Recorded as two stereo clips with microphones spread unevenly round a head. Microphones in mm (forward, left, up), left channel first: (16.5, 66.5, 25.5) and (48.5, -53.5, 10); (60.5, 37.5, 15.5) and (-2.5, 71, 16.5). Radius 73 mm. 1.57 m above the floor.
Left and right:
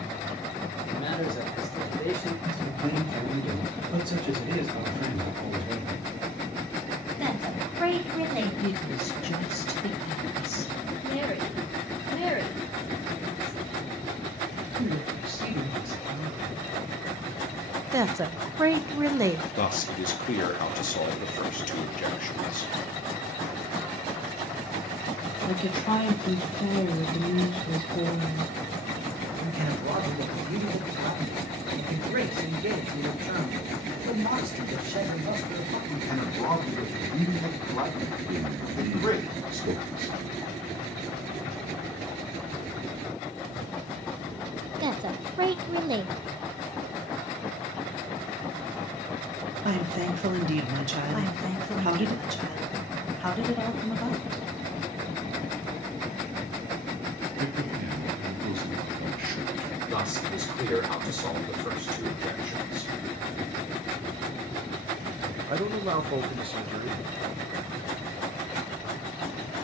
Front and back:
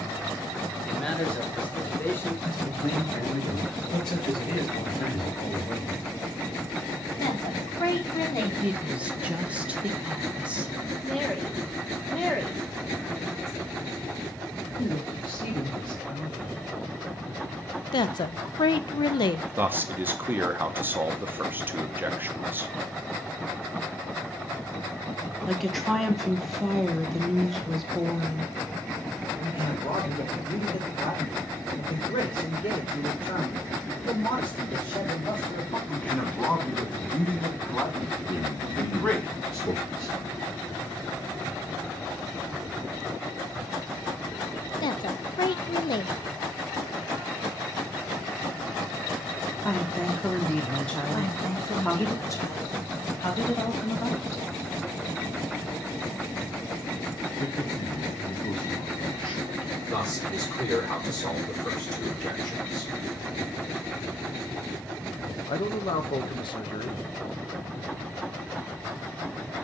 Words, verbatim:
In matters of stipulation between friends, but such as it is, no friend will call it hate. That's a great relief. It was just the opposite. Mary, Mary. That's a great relief. Thus, it is clear how to solve the first two objections. Like a triumphant fire, the news was born. And Roger was beautiful cotton, and the grace and gaiety of town. The modesty that shed the luster of Buckingham. And abroad with the beauty of cotton, in great sports. That's a great relief. I am thankful indeed, my child. I am thankful How indeed, my child. How did it all come about? Pick the pen and close the page. Thus, it is clear how to solve the first two objections. I don't allow folk in the surgery.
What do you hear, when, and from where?
0.8 s a man speaking: 55° left, 1.8 m; by 2.4 s 30° left, 1.8 m
2.5 s a man speaking: 25° right, 3.5 m
7.2 s a woman speaking: 5° left, 4 m
8.6 s a woman speaking: 80° left, 0.6 m
11.0 s a woman speaking: 50° left, 1.8 m
14.8 s a woman speaking: 70° right, 1.7 m
17.9 s a woman speaking: 10° right, 0.5 m
19.6 s a man speaking: 90° left, 1.0 m
25.5 s a woman speaking: 60° left, 1.2 m
29.4 s a man speaking: 75° right, 1.9 m
35.9 s a man speaking: 40° left, 3 m
38.3 s a man speaking: 90° right, 1.4 m
44.8 s a woman speaking: 20° right, 0.5 m
49.6 s a woman speaking: 110° right, 0.7 m
51.1 s a woman speaking: 15° left, 2.5 m
57.4 s a man speaking: 75° right, 1.4 m
59.9 s a man speaking: 5° left, 4 m
65.5 s a man speaking: 30° right, 1.1 m